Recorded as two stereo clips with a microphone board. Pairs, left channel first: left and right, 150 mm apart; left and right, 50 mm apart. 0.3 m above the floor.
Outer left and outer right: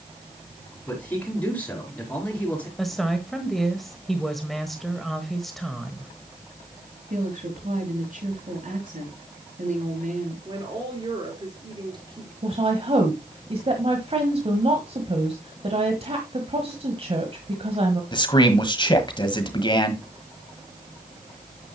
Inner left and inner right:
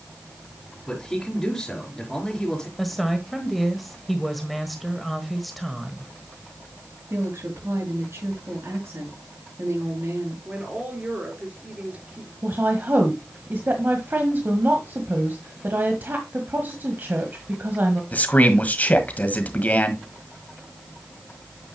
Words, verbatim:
But he can do so if only he will take. Aside from this, he was master of his time. Felix replied in a cheerful accent, and the old man, when all Europe is eating peace. What I hope is that my friends will not suppose that I attack the Protestant Church because I am a... The scream was checked as it began.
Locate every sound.
0.9 s a man speaking: 10° left (ahead or behind), 5 m
2.8 s a woman speaking: centre (ahead or behind), 1.4 m
7.1 s a woman speaking: 60° right (ahead or behind), 7 m
10.4 s a woman speaking: 30° right (ahead or behind), 4.5 m
12.4 s a woman speaking: 40° right (ahead or behind), 1.4 m
18.1 s a man speaking: 30° left (ahead or behind), 1.5 m